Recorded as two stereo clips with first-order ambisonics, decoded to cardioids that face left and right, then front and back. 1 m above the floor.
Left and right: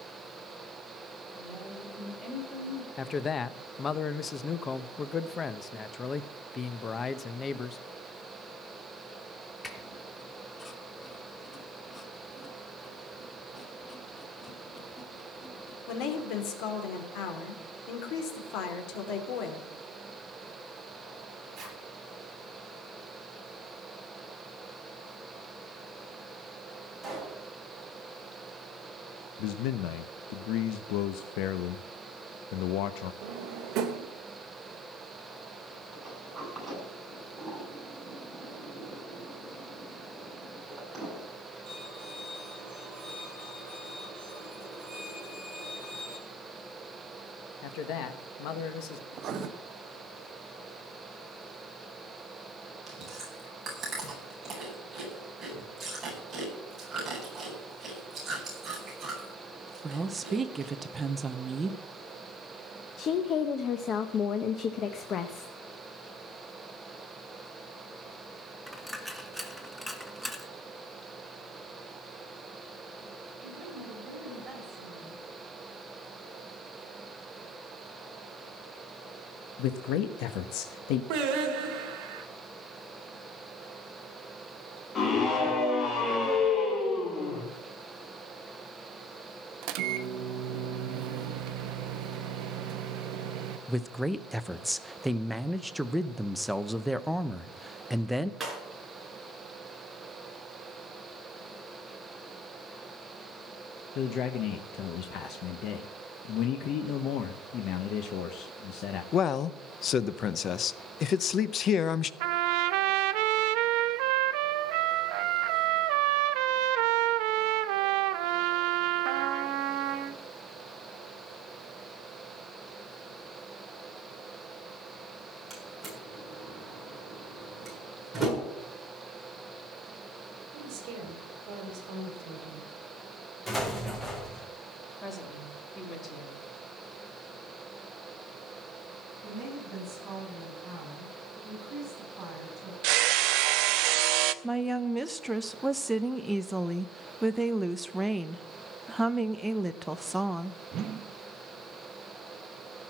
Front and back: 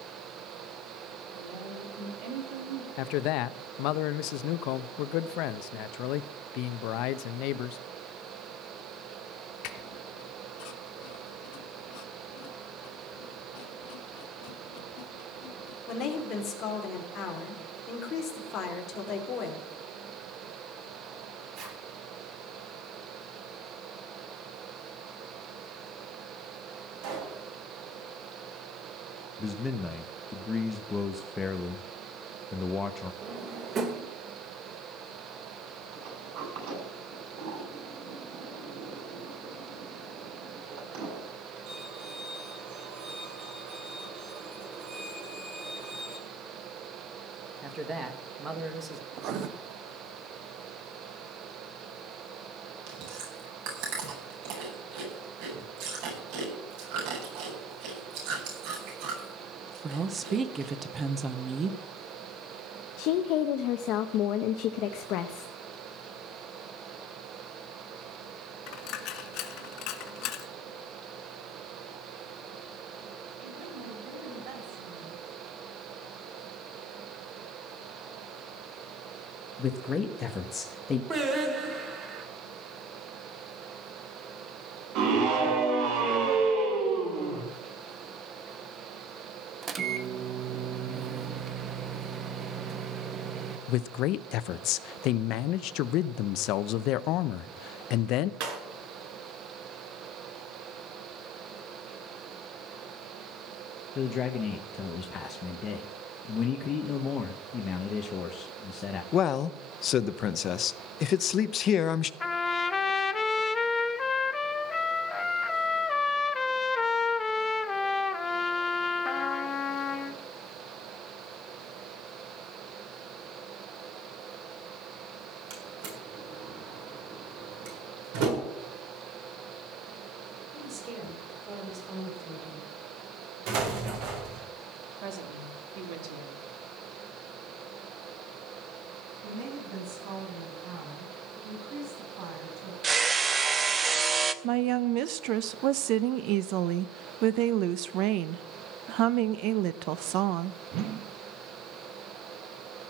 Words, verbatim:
After that, Mother and Missus Newcomb were good friends, naturally, being brides and neighbors. When they have been scalding an hour, increase the fire till they boil. It is midnight, the breeze blows fairly, and the watcher. After that, Mother and Missus Well, speak if it depends on me. She hated herself more than she could express. With great efforts, they... With great efforts, they managed to rid themselves of their armor, and then... So the dragon ate till it was past midday, and when he could eat no more, he mounted his horse and set out. Well, said the princess, if it sleeps here, I'm sh- Presently, he went to him. When they had been scalding an hour, he increased the fire till... My young mistress was sitting easily with a loose rein, humming a little song.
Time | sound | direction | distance
1.4 | a woman speaking | 175° left | 3.5 m
3.0 | a man speaking | 20° left | 0.6 m
9.6 | a squeak | 15° left | 2.5 m
15.9 | a woman speaking | 60° left | 3 m
21.6 | a zipper | 145° right | 7.5 m
27.0 | a pop | 170° right | 6.5 m
29.4 | a man speaking | 75° left | 0.7 m
33.2 | a drawer | 125° right | 1.6 m
35.9 | a sliding door | 175° right | 7.5 m
41.7 | a violin | 145° right | 8 m
47.6 | a man speaking | 105° left | 1.5 m
49.1 | writing | 140° right | 1.2 m
52.9 | chewing | 160° right | 7.5 m
59.8 | a woman speaking | 145° right | 0.8 m
63.0 | a woman speaking | 30° left | 0.8 m
68.7 | a dropped coin | 5° left | 1.3 m
73.4 | a woman speaking | 170° right | 8.5 m
79.6 | a man speaking | 70° left | 1.1 m
81.1 | singing | 115° right | 2.0 m
85.0 | a scream | 150° left | 3 m
89.6 | a microwave | 115° right | 1.0 m
93.7 | a man speaking | straight ahead | 0.6 m
98.4 | breaking glass | 165° right | 3.5 m
104.0 | a man speaking | 55° left | 0.9 m
109.1 | a man speaking | 40° left | 0.6 m
112.2 | a trumpet | 75° right | 0.6 m
119.0 | a trumpet | 70° right | 1.1 m
125.5 | a door slam | 175° right | 6.5 m
130.5 | a woman speaking | 115° right | 3 m
133.5 | an explosion | 170° left | 3.5 m
135.0 | a woman speaking | 170° left | 2.5 m
139.2 | a woman speaking | 155° right | 9 m
142.8 | hammering | 110° right | 0.7 m
144.4 | a woman speaking | 175° right | 0.5 m
150.7 | a whoosh | 145° right | 0.7 m